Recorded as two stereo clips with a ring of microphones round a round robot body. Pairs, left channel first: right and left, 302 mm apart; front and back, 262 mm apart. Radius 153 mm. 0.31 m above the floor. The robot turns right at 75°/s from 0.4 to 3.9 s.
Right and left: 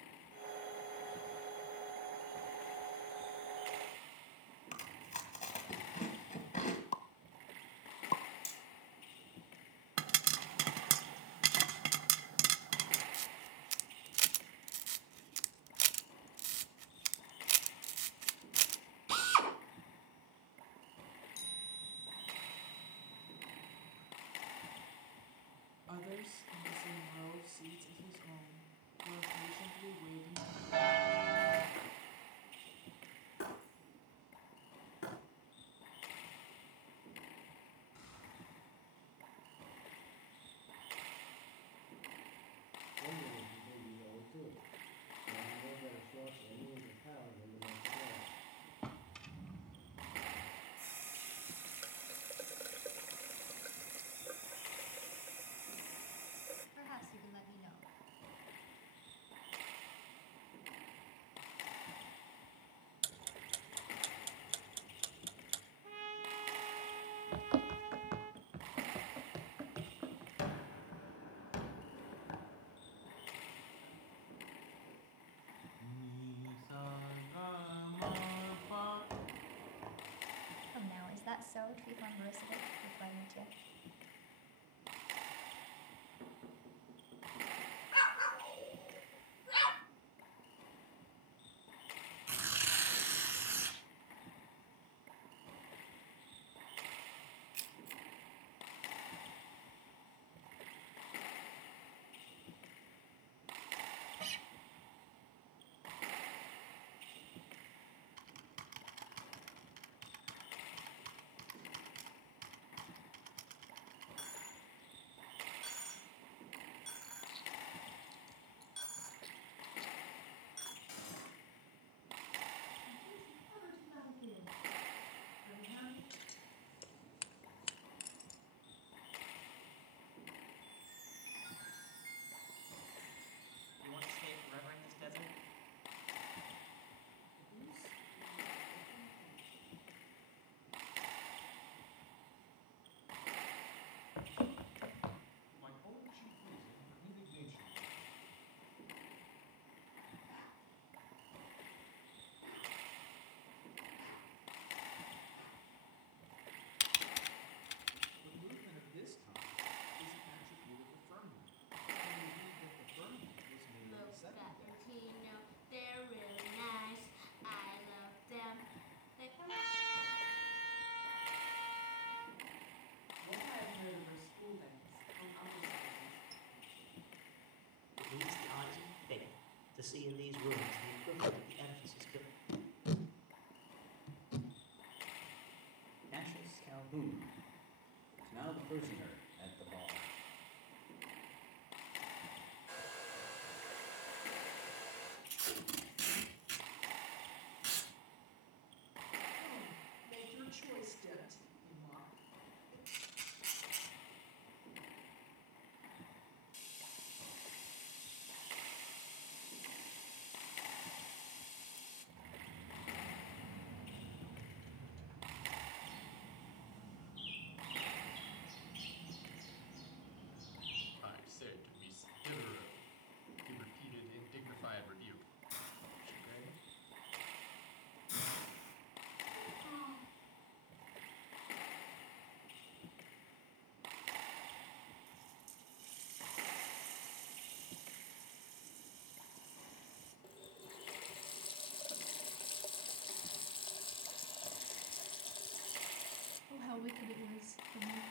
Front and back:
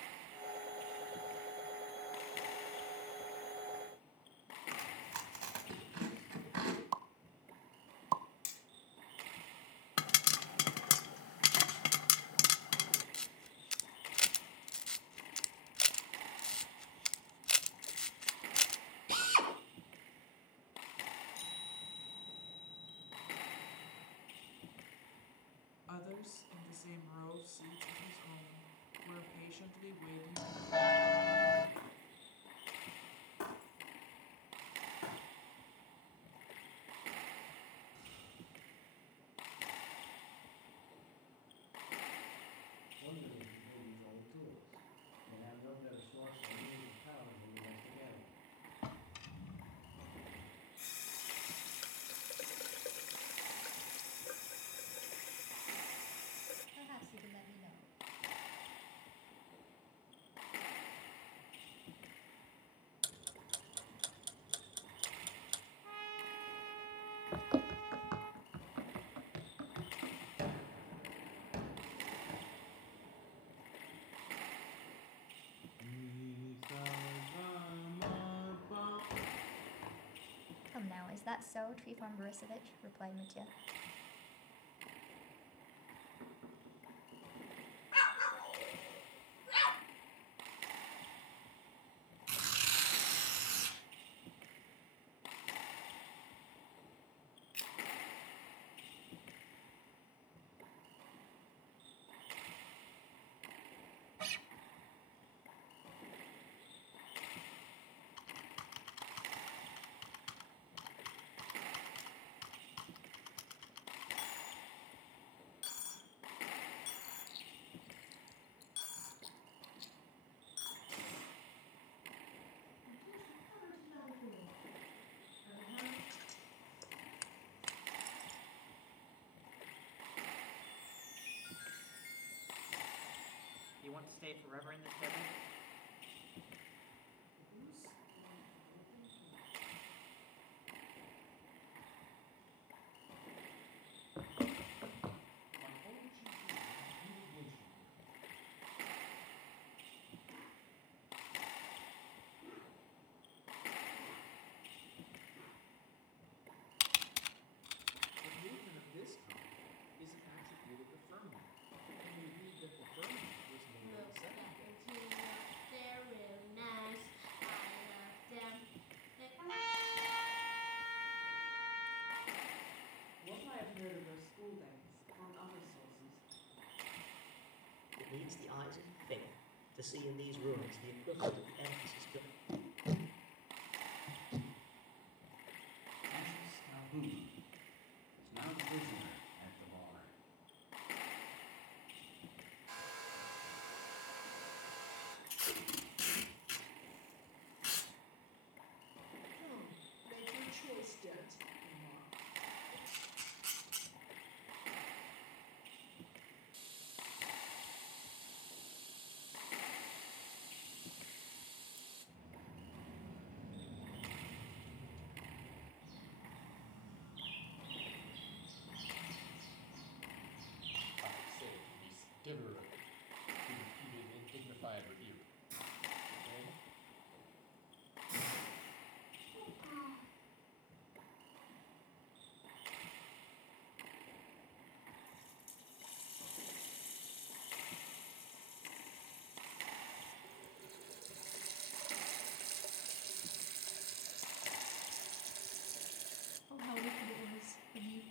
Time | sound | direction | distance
4.7 | chewing | 155° right | 2 m
6.9 | a pop | 160° right | 0.5 m
8.4 | hammering | 20° right | 3 m
10.0 | a pop | 40° left | 0.6 m
13.1 | a camera shutter | 85° left | 0.7 m
19.1 | a drill | 125° left | 3.5 m
21.4 | a chime | 70° right | 6.5 m
25.9 | a woman speaking | 15° left | 3 m
30.4 | a bell | 75° left | 2 m
31.8 | breaking glass | 40° right | 8.5 m
37.9 | an explosion | 125° right | 4.5 m
43.0 | a man speaking | 20° right | 5.5 m
48.8 | a drawer | 5° right | 1.2 m
50.8 | a running tap | 10° left | 1.1 m
56.8 | a woman speaking | 115° right | 2 m
63.0 | ticking | 135° left | 0.9 m
65.8 | a trumpet | 160° left | 1.3 m
67.3 | running footsteps | 85° left | 0.7 m
70.4 | a gunshot | 125° right | 2 m
75.8 | singing | 65° right | 2.5 m
78.0 | a gunshot | 10° left | 3 m
80.7 | a woman speaking | 90° left | 1.8 m
86.2 | knocking | 150° left | 5.5 m
87.9 | an explosion | 40° right | 0.9 m
92.3 | tearing paper | 175° left | 2 m
97.5 | keys jangling | 85° left | 1.8 m
104.2 | a guitar | 160° left | 0.6 m
108.2 | typing on a keyboard | 25° left | 1.6 m
114.2 | a dropped coin | straight ahead | 1.7 m
120.9 | cutlery clinking | 75° right | 4 m
122.9 | a woman speaking | 50° right | 9.5 m
126.1 | scissors | 55° right | 0.5 m
128.0 | keys jangling | 150° right | 1.8 m
130.6 | a chime | 10° right | 8 m
133.8 | a man speaking | 95° left | 3.5 m
137.4 | a woman speaking | 135° right | 5.5 m
144.2 | running footsteps | 100° right | 1.3 m
145.6 | a man speaking | 105° right | 2.5 m
150.3 | a whoosh | 85° right | 2 m
156.8 | typing on a keyboard | 35° right | 0.6 m
158.2 | a man speaking | 135° left | 6 m
163.8 | singing | 125° right | 3 m
169.4 | a trumpet | 160° right | 9 m
173.2 | a woman speaking | 90° right | 6 m
176.3 | a squeak | 145° left | 1.3 m
178.0 | a man speaking | 135° left | 7.5 m
181.2 | tape being pulled | 105° right | 1.2 m
186.1 | a man speaking | 170° left | 6.5 m
192.7 | a hair dryer | 175° right | 6.5 m
195.3 | tape being pulled | 35° left | 3.5 m
199.4 | a woman speaking | 120° left | 7 m
202.9 | a camera shutter | 155° left | 6 m
206.5 | frying | 130° right | 1.4 m
212.2 | a sliding door | 120° left | 1.1 m
215.8 | a bird | 155° right | 6 m
221.0 | a man speaking | 115° right | 2 m
225.5 | a hiss | 115° right | 3 m
229.3 | a child speaking | 125° right | 9.5 m
235.1 | a running tap | 70° left | 5 m
240.2 | a running tap | 155° right | 0.7 m
246.5 | a woman speaking | 35° left | 2 m